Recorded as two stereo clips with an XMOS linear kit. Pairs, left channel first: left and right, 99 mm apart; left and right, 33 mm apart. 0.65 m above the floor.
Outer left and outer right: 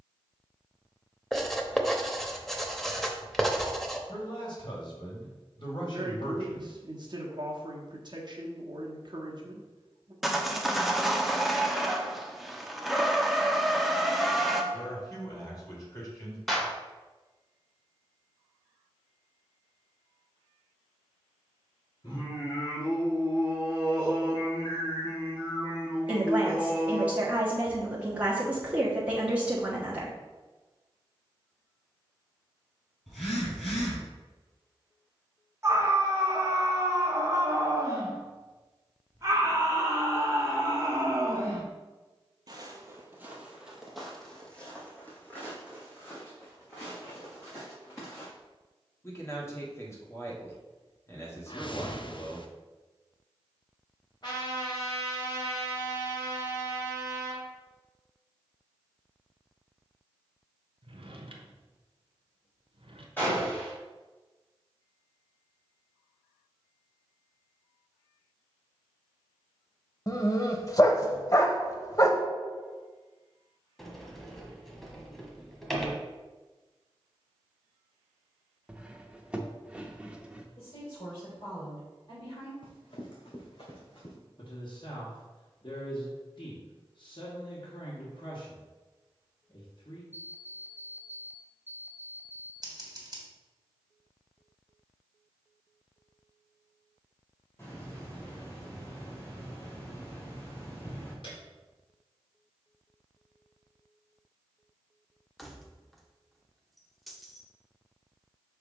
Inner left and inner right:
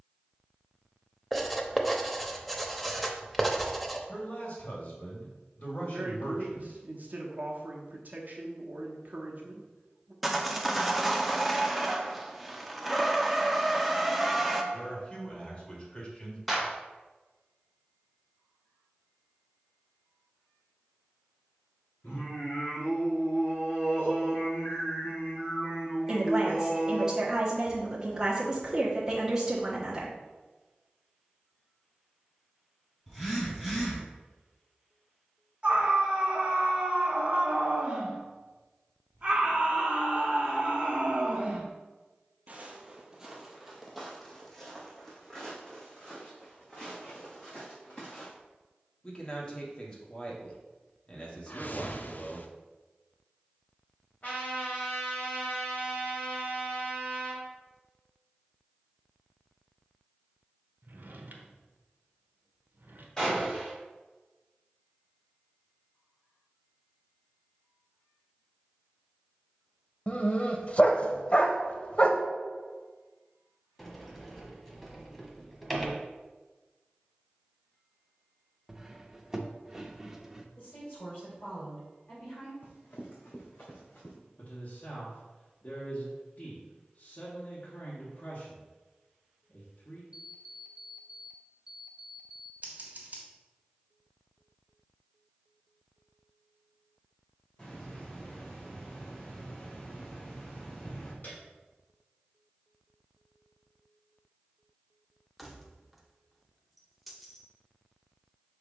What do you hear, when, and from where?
1.3 s writing: 5° left (ahead or behind), 0.7 m
4.1 s a man speaking: 50° left (ahead or behind), 1.6 m
5.9 s a man speaking: 50° right (ahead or behind), 1.2 m
10.2 s sawing: centre (ahead or behind), 0.6 m
14.7 s a man speaking: 35° left (ahead or behind), 1.7 m
16.5 s a clap: centre (ahead or behind), 1.4 m
22.0 s singing: 45° left (ahead or behind), 3 m
26.1 s a woman speaking: 15° right (ahead or behind), 1.1 m
33.1 s a phone buzzing: centre (ahead or behind), 3 m
35.6 s a scream: 30° right (ahead or behind), 1.6 m
42.5 s footsteps: 40° right (ahead or behind), 1.1 m; by 48.3 s 30° left (ahead or behind), 4 m
49.0 s a man speaking: 25° left (ahead or behind), 1.6 m
51.5 s a whoosh: 55° left (ahead or behind), 0.5 m
54.2 s a trumpet: 45° left (ahead or behind), 2.5 m
60.8 s a drawer: 65° right (ahead or behind), 0.8 m
63.2 s a gunshot: 20° left (ahead or behind), 3 m
70.1 s a dog barking: 35° left (ahead or behind), 0.7 m
73.8 s a sliding door: 5° left (ahead or behind), 1.1 m
78.7 s cutlery clinking: 10° right (ahead or behind), 0.6 m
80.6 s a woman speaking: 50° left (ahead or behind), 3 m
82.6 s running footsteps: 60° left (ahead or behind), 1.8 m
84.4 s a man speaking: 50° left (ahead or behind), 1.3 m
90.1 s an alarm clock: 25° right (ahead or behind), 0.7 m
92.6 s scissors: 40° right (ahead or behind), 1.5 m
97.6 s a hiss: 25° left (ahead or behind), 2.5 m
101.2 s a piano: 55° left (ahead or behind), 2.5 m
105.4 s keys jangling: centre (ahead or behind), 0.8 m